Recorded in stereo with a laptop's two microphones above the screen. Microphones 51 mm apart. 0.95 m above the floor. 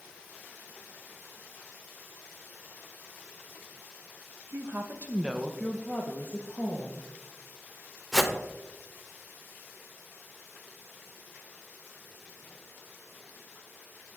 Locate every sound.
4.5 s a woman speaking: 60° right (ahead or behind), 1.1 m; by 7.1 s 60° left (ahead or behind), 1.7 m
8.1 s a whoosh: centre (ahead or behind), 1.0 m